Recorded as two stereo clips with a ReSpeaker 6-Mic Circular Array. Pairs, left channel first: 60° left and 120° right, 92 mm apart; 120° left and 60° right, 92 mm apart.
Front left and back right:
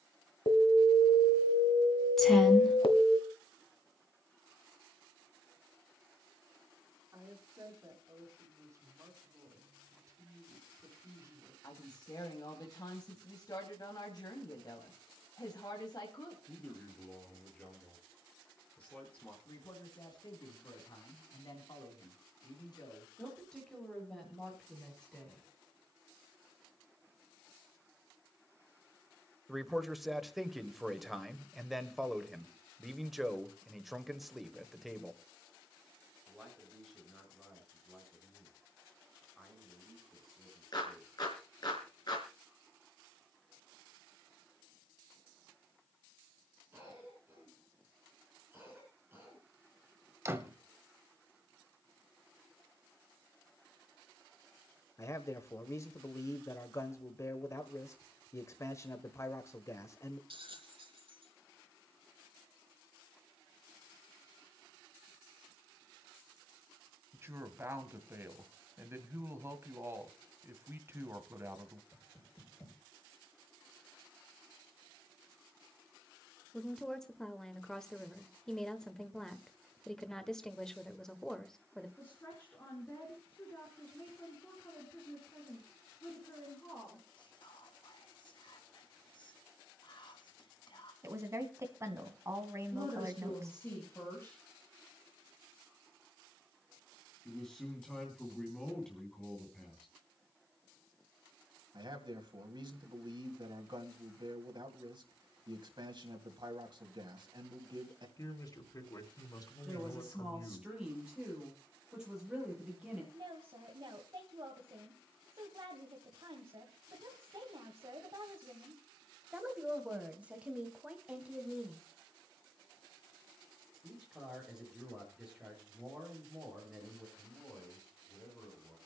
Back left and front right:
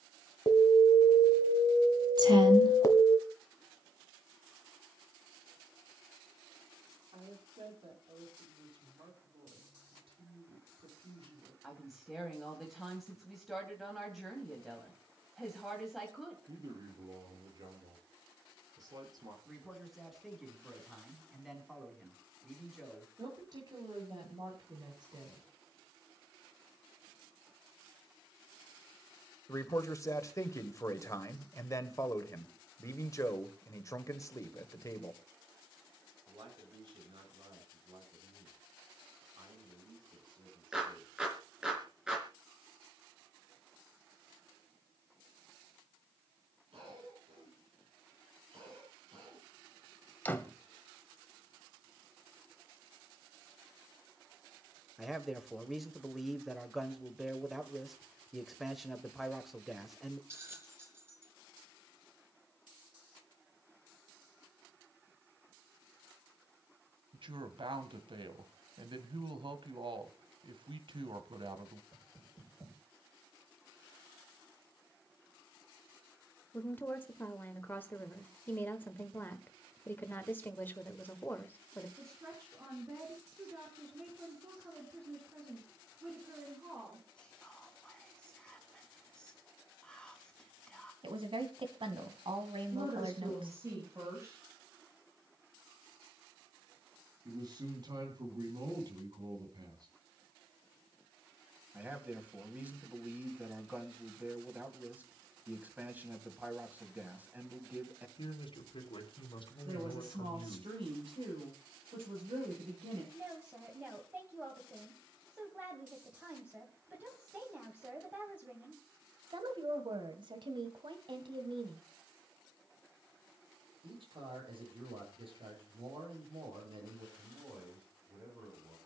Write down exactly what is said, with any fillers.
ten, I have said that Ellis was remarkable and continued. I've been staring all the time since we started on our journey, Adela. As hard as I could. You do belong in the jungle. A slight smart. Reporters that figured for a time, and then followed him, leaving Joe. No particular event marked the next day. The reporter sat thinking for a time, and then followed him, leaving Joe in a drunken sleep at the table. The life that we should not live is like a me. I am the least of living space. I have therefore reason to believe that our guns will bear without risk the expansion of the pyroxyle gas and but you are bound to fail, and then who will help you all if we too are put out of the Looking towards the plow line across the river, he made out something black, but he could not distinguish whether it was a horse or the was stretched on bed, two doctors, Maitland, four colored prisoners present, Whitaker and Hall. It was a very thick bundle, all rainbow-colored notes. See first. It was soon time for Grimaud to recall the past. I have therefore reason to believe that our guns will bear without risk the expansion of the pyroxyle gas and will give a... Here, Mister Pickwick, you must warn There was a small stream, too, which was really the beginning. No, sir, no. Thank you all the same. So glad we hit the time, sir. But don't stay now, sir. The bell is ringing. Some of your words are to me quite empty of meaning. Each car, as it drew up, discharged more and more, letting with the noise, whatever it was.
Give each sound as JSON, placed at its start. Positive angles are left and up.
{"t": 0.5, "sound": "an alarm", "azimuth_deg": 70, "distance_m": 1.5}
{"t": 2.2, "sound": "a woman speaking", "azimuth_deg": -25, "distance_m": 3.5}
{"t": 7.1, "sound": "a woman speaking", "azimuth_deg": -65, "distance_m": 6.5}
{"t": 11.6, "sound": "a woman speaking", "azimuth_deg": 30, "distance_m": 2.5}
{"t": 16.5, "sound": "a man speaking", "azimuth_deg": -15, "distance_m": 6.0}
{"t": 19.4, "sound": "a man speaking", "azimuth_deg": 30, "distance_m": 3.5}
{"t": 23.2, "sound": "a woman speaking", "azimuth_deg": -20, "distance_m": 7.0}
{"t": 29.5, "sound": "a man speaking", "azimuth_deg": 155, "distance_m": 1.2}
{"t": 36.3, "sound": "a man speaking", "azimuth_deg": -30, "distance_m": 6.0}
{"t": 40.7, "sound": "a clap", "azimuth_deg": 20, "distance_m": 4.0}
{"t": 46.7, "sound": "a cough", "azimuth_deg": -50, "distance_m": 9.5}
{"t": 50.2, "sound": "a door slam", "azimuth_deg": -175, "distance_m": 1.1}
{"t": 55.0, "sound": "a man speaking", "azimuth_deg": 25, "distance_m": 1.2}
{"t": 60.3, "sound": "a bell", "azimuth_deg": -125, "distance_m": 3.5}
{"t": 67.1, "sound": "a woman speaking", "azimuth_deg": -60, "distance_m": 1.7}
{"t": 71.9, "sound": "knocking", "azimuth_deg": -5, "distance_m": 9.0}
{"t": 76.5, "sound": "a woman speaking", "azimuth_deg": 135, "distance_m": 1.0}
{"t": 82.0, "sound": "a woman speaking", "azimuth_deg": -5, "distance_m": 5.0}
{"t": 87.2, "sound": "whispering", "azimuth_deg": 40, "distance_m": 3.0}
{"t": 91.0, "sound": "a woman speaking", "azimuth_deg": -65, "distance_m": 2.0}
{"t": 92.7, "sound": "a woman speaking", "azimuth_deg": -5, "distance_m": 9.5}
{"t": 97.2, "sound": "a man speaking", "azimuth_deg": -20, "distance_m": 3.0}
{"t": 101.7, "sound": "a man speaking", "azimuth_deg": -130, "distance_m": 2.5}
{"t": 108.2, "sound": "a man speaking", "azimuth_deg": 105, "distance_m": 2.5}
{"t": 109.7, "sound": "a woman speaking", "azimuth_deg": -35, "distance_m": 9.5}
{"t": 113.1, "sound": "a woman speaking", "azimuth_deg": -130, "distance_m": 2.0}
{"t": 119.3, "sound": "a woman speaking", "azimuth_deg": -45, "distance_m": 1.6}
{"t": 123.8, "sound": "a man speaking", "azimuth_deg": -40, "distance_m": 7.0}
{"t": 127.2, "sound": "a man speaking", "azimuth_deg": 5, "distance_m": 8.5}